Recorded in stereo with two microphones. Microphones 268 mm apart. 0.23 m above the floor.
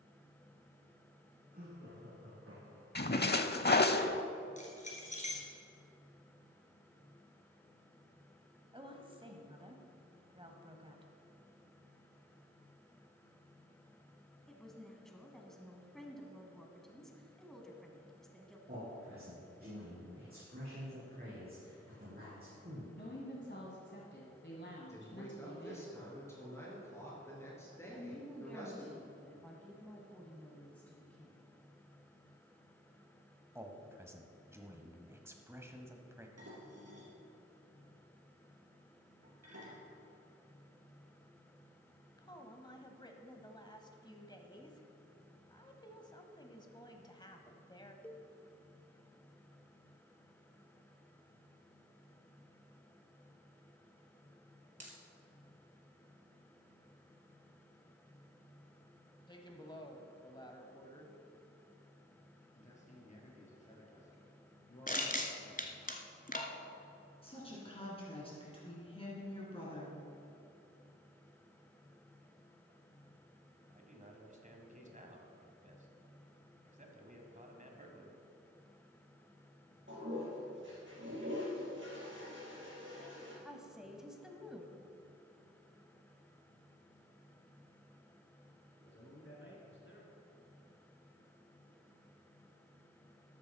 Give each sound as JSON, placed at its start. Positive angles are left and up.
{"t": 1.5, "sound": "laughter", "side_deg": -35, "distance_m": 2.0}
{"t": 3.0, "sound": "a splash", "side_deg": 40, "distance_m": 0.5}
{"t": 4.6, "sound": "keys jangling", "side_deg": 30, "distance_m": 2.5}
{"t": 8.7, "sound": "a woman speaking", "side_deg": -20, "distance_m": 1.3}
{"t": 14.5, "sound": "a woman speaking", "side_deg": 0, "distance_m": 1.7}
{"t": 18.7, "sound": "a man speaking", "side_deg": -35, "distance_m": 4.0}
{"t": 23.0, "sound": "a woman speaking", "side_deg": 45, "distance_m": 1.6}
{"t": 24.8, "sound": "a man speaking", "side_deg": 10, "distance_m": 4.0}
{"t": 27.9, "sound": "a woman speaking", "side_deg": 5, "distance_m": 1.3}
{"t": 33.5, "sound": "a man speaking", "side_deg": -10, "distance_m": 1.2}
{"t": 36.4, "sound": "dishes clattering", "side_deg": -75, "distance_m": 3.0}
{"t": 42.2, "sound": "a woman speaking", "side_deg": 15, "distance_m": 1.0}
{"t": 48.0, "sound": "a cowbell", "side_deg": 5, "distance_m": 0.9}
{"t": 54.8, "sound": "a dropped coin", "side_deg": -75, "distance_m": 1.9}
{"t": 59.3, "sound": "a woman speaking", "side_deg": 15, "distance_m": 1.0}
{"t": 62.5, "sound": "a man speaking", "side_deg": 25, "distance_m": 4.0}
{"t": 64.9, "sound": "crushing", "side_deg": 35, "distance_m": 1.1}
{"t": 67.2, "sound": "a woman speaking", "side_deg": 20, "distance_m": 3.0}
{"t": 73.7, "sound": "a man speaking", "side_deg": -30, "distance_m": 1.7}
{"t": 79.9, "sound": "a toilet flushing", "side_deg": -50, "distance_m": 4.5}
{"t": 83.5, "sound": "a woman speaking", "side_deg": 0, "distance_m": 1.1}
{"t": 88.8, "sound": "a man speaking", "side_deg": 45, "distance_m": 3.5}